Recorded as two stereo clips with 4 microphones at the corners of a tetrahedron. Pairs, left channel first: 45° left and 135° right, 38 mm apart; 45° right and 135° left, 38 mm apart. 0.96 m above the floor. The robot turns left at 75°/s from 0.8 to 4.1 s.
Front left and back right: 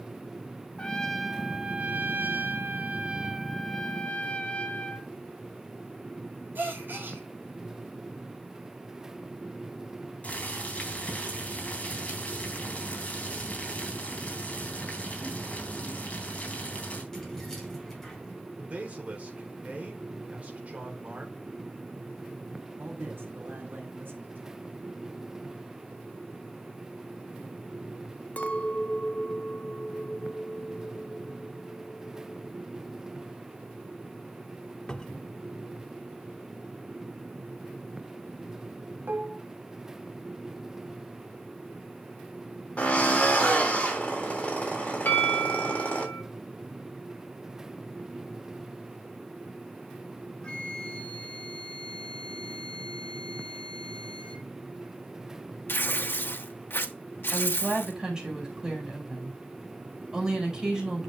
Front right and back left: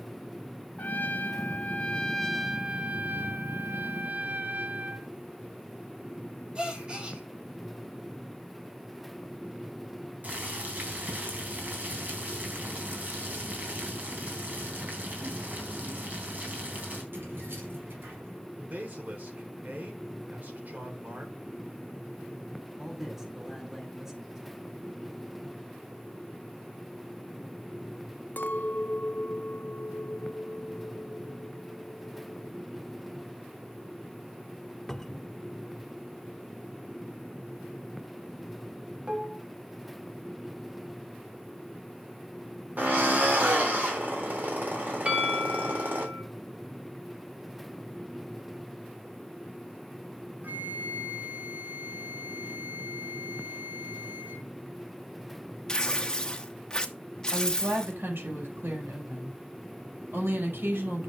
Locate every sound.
0.8 s a trumpet: 15° right, 0.8 m; by 5.1 s 95° left, 0.8 m
6.5 s a gasp: 165° right, 3.5 m
10.2 s boiling: 95° left, 3.5 m
17.1 s keys jangling: 120° left, 5 m
18.6 s a man speaking: 175° left, 3.5 m
22.8 s a man speaking: 145° right, 3.5 m
28.4 s a clink: 5° right, 0.6 m
34.9 s a cupboard door: 25° left, 0.5 m
39.1 s dishes clattering: 160° right, 1.0 m
42.8 s a drill: 95° left, 3.5 m
45.0 s a bell: 75° left, 3 m
50.4 s a flute: 105° left, 1.2 m
55.7 s tearing paper: 25° left, 1.1 m
57.3 s a woman speaking: 150° left, 4.5 m